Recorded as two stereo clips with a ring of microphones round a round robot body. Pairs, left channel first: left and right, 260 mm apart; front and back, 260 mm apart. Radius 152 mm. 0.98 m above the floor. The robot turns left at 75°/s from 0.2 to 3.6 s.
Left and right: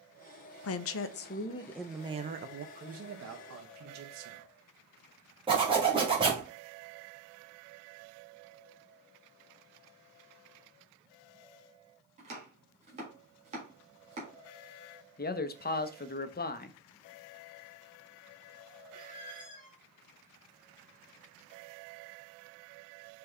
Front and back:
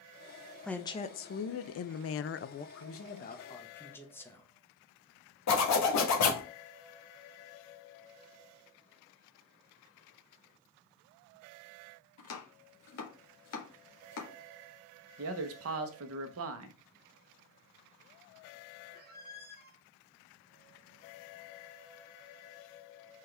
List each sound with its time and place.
0.6 s a woman speaking: 90° left, 0.5 m; by 2.6 s 60° right, 0.5 m
2.8 s a man speaking: 20° right, 1.0 m; by 4.5 s 80° right, 1.0 m
5.5 s a zipper: 15° right, 1.4 m
12.2 s chopping: 25° right, 1.5 m
15.2 s a man speaking: 145° left, 0.7 m
18.9 s a squeak: 140° left, 0.6 m